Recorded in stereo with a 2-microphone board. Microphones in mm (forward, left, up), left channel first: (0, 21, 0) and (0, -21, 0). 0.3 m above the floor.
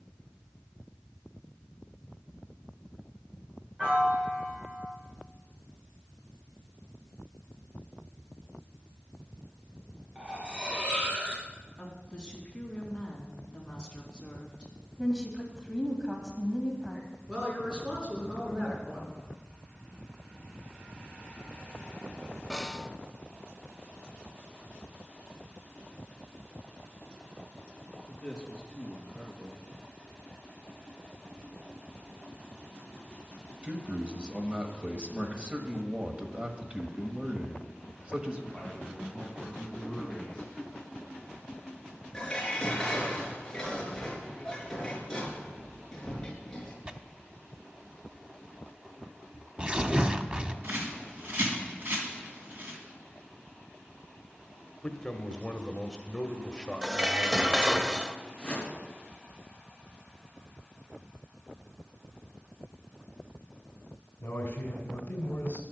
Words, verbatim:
Of the superior man, the master observed. Then she put three new cots in the new part. Well, your response was an automatic one. This was too incredible. Two bruises on that place mark a certain want of aptitude in learning, such as Whitcomb was one of the most notable shots. Now I feel nothing more than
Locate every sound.
3.8 s a piano: 30° right (ahead or behind), 4 m
10.2 s cutlery clinking: 20° right (ahead or behind), 2.5 m
11.8 s a woman speaking: 20° left (ahead or behind), 3 m
15.0 s a woman speaking: centre (ahead or behind), 1.6 m
17.3 s a woman speaking: 20° right (ahead or behind), 4.5 m
22.5 s a snare drum: centre (ahead or behind), 0.6 m
28.1 s a man speaking: 10° left (ahead or behind), 3 m
33.6 s a man speaking: 30° right (ahead or behind), 1.2 m
38.5 s a man speaking: centre (ahead or behind), 2.5 m
42.1 s dishes clattering: 10° left (ahead or behind), 3 m
46.9 s tearing paper: 30° right (ahead or behind), 0.6 m
50.6 s a bird: 55° right (ahead or behind), 2.5 m
54.8 s a man speaking: 15° left (ahead or behind), 0.9 m
56.8 s dishes clattering: 20° right (ahead or behind), 0.6 m
58.4 s a whoosh: 15° left (ahead or behind), 3.5 m
64.2 s a man speaking: 50° left (ahead or behind), 2.5 m